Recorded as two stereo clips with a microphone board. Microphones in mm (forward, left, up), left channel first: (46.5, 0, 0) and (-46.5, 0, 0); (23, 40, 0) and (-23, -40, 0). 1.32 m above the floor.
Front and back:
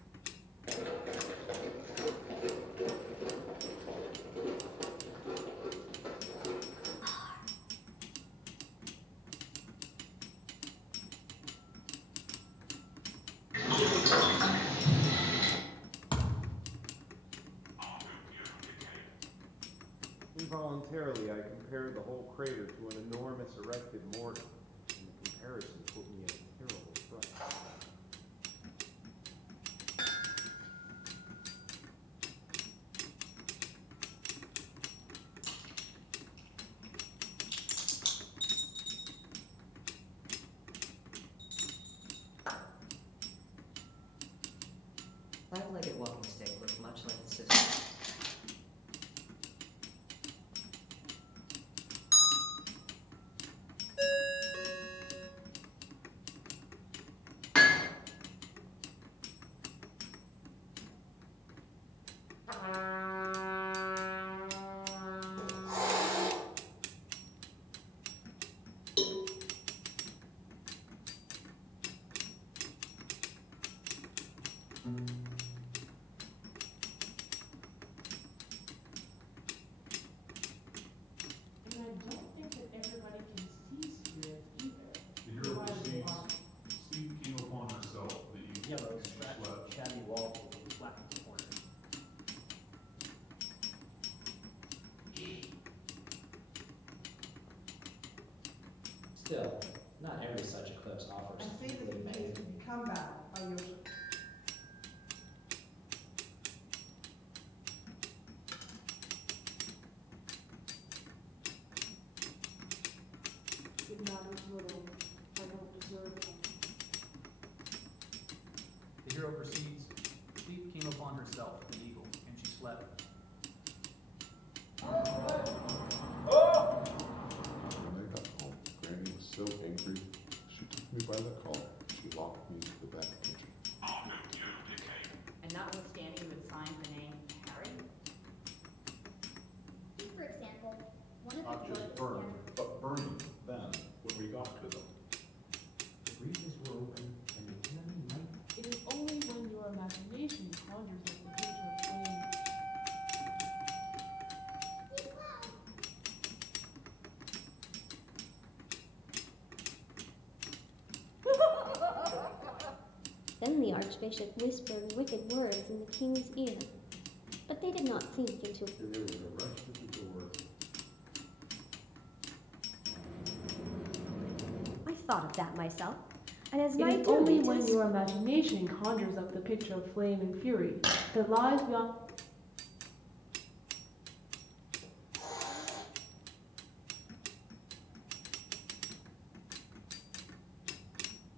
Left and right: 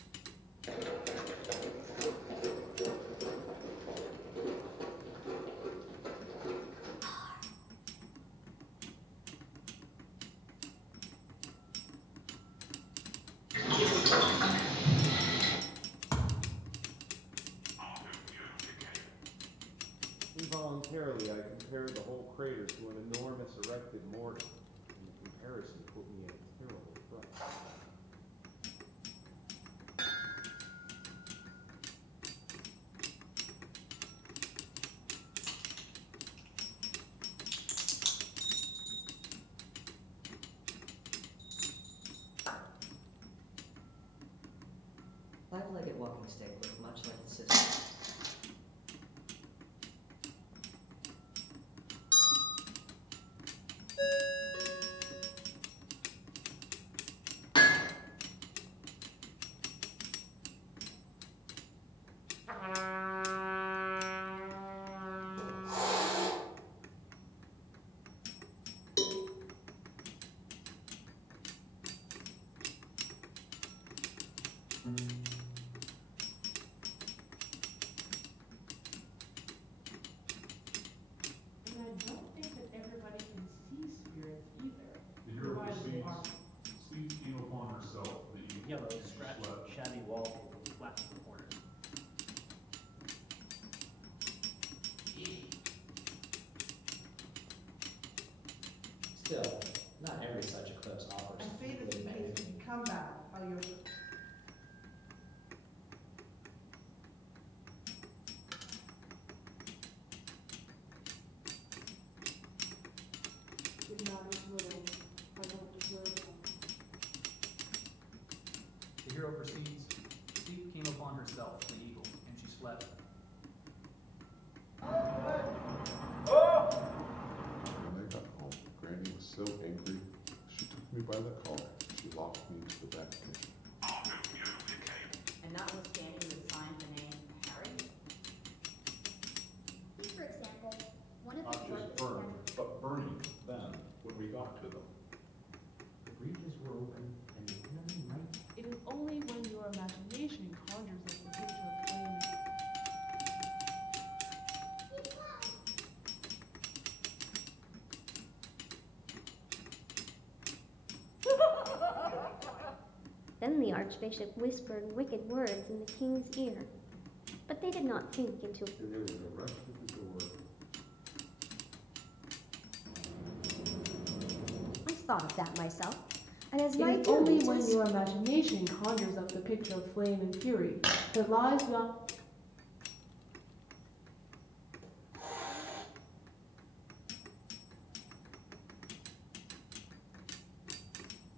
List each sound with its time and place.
0.7 s running footsteps: 165° left, 1.3 m; by 6.9 s 105° right, 3.5 m
7.0 s whispering: 70° right, 3 m
13.5 s boiling: 115° right, 3.5 m
16.1 s a thud: 10° left, 1.1 m
17.8 s whispering: 170° left, 1.5 m
20.4 s a man speaking: 115° right, 0.6 m
27.3 s a drawer: 100° right, 4 m
30.0 s a chime: 30° left, 1.7 m
35.4 s a crack: 35° right, 2.5 m
38.4 s a bell: 70° right, 3 m
42.5 s a clap: 95° left, 1.5 m
45.5 s a man speaking: 95° right, 1.3 m
47.5 s breaking glass: 80° right, 0.7 m
52.1 s a bell: 55° left, 0.5 m
54.0 s a ringtone: 95° left, 1.1 m
57.5 s hammering: 80° left, 1.3 m
62.5 s a trumpet: 40° right, 1.0 m
65.3 s a hiss: 125° right, 3 m
69.0 s a cowbell: 5° left, 0.6 m
74.8 s a piano: 75° left, 1.5 m
81.6 s a woman speaking: 175° right, 2.5 m
85.2 s a man speaking: 85° right, 2.5 m
88.6 s a man speaking: 40° right, 1.6 m
95.1 s whispering: 80° left, 0.7 m
99.2 s a man speaking: 155° right, 1.5 m
101.4 s a woman speaking: 50° right, 3 m
103.8 s a chime: 95° left, 1.9 m
108.5 s a dropped coin: 35° right, 0.7 m
113.9 s a woman speaking: 120° right, 3 m
119.0 s a man speaking: 115° left, 1.6 m
124.8 s a shout: 20° right, 1.3 m
127.7 s a man speaking: 25° left, 0.8 m
133.8 s whispering: 175° right, 1.0 m
135.4 s a woman speaking: 110° left, 1.7 m
140.0 s a woman speaking: 15° left, 0.8 m
141.4 s a man speaking: 100° right, 4 m
146.1 s a man speaking: 55° right, 4 m
148.6 s a woman speaking: 25° right, 0.8 m
151.2 s a flute: 55° right, 3 m
154.9 s a child speaking: 130° right, 3 m
161.2 s laughter: 125° left, 0.5 m
163.4 s a woman speaking: 15° right, 0.5 m
168.8 s a man speaking: 65° right, 4 m
172.9 s a sliding door: 100° right, 1.0 m
174.9 s a woman speaking: 115° left, 0.5 m
176.8 s a woman speaking: 110° left, 0.6 m
180.8 s a camera shutter: 175° left, 1.0 m
184.8 s a hiss: 50° right, 0.7 m